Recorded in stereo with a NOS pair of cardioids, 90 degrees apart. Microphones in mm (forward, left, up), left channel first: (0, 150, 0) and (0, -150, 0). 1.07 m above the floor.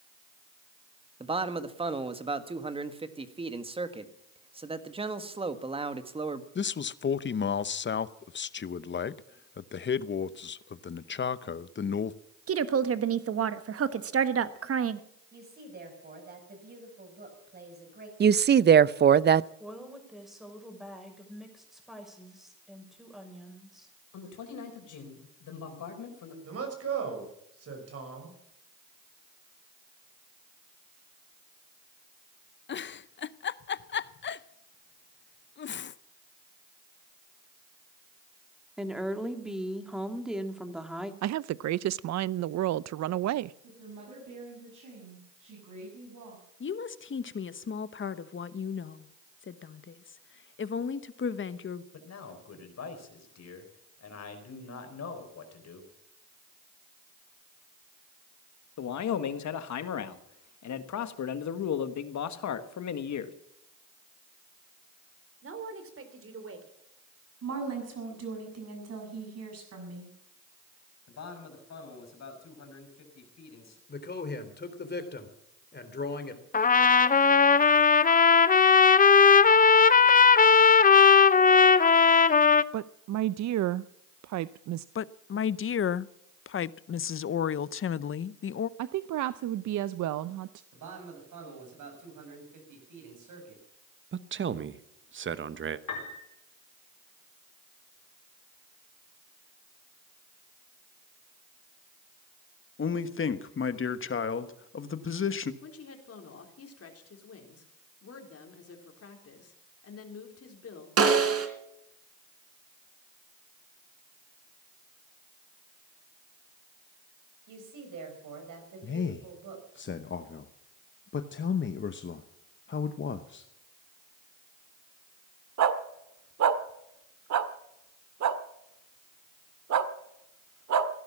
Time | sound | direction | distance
1.2 | a man speaking | 15° right | 1.6 m
6.5 | a man speaking | 35° left | 0.8 m
12.5 | a woman speaking | 45° right | 1.4 m
15.3 | a woman speaking | 30° right | 7.5 m
18.2 | a woman speaking | 35° right | 0.6 m
19.6 | a woman speaking | straight ahead | 6 m
24.1 | a man speaking | 70° left | 4 m
26.4 | a man speaking | 50° right | 6 m
32.7 | a giggle | 35° left | 0.6 m
38.8 | a woman speaking | straight ahead | 2 m
41.2 | a woman speaking | 60° right | 0.6 m
43.6 | a woman speaking | 70° right | 7 m
46.6 | a woman speaking | 40° left | 1.1 m
51.9 | a man speaking | 55° left | 4 m
58.8 | a man speaking | 65° left | 1.7 m
65.4 | a man speaking | 45° right | 3.5 m
67.4 | a woman speaking | 50° right | 7.5 m
71.1 | a man speaking | 55° left | 5.5 m
73.9 | a man speaking | 30° left | 3 m
76.5 | a trumpet | 25° left | 0.7 m
82.7 | a woman speaking | 60° right | 0.5 m
85.0 | a woman speaking | 40° left | 0.6 m
88.8 | a woman speaking | 65° right | 0.7 m
90.7 | a man speaking | 70° right | 7.5 m
94.1 | a man speaking | 40° right | 1.1 m
95.9 | a piano | 65° left | 4 m
102.8 | a man speaking | 40° left | 1.4 m
105.6 | a woman speaking | 50° left | 4 m
111.0 | a snare drum | 50° right | 2.5 m
117.5 | a woman speaking | 70° right | 6.5 m
118.8 | a man speaking | 35° left | 1.0 m
125.6 | a dog barking | 60° right | 1.6 m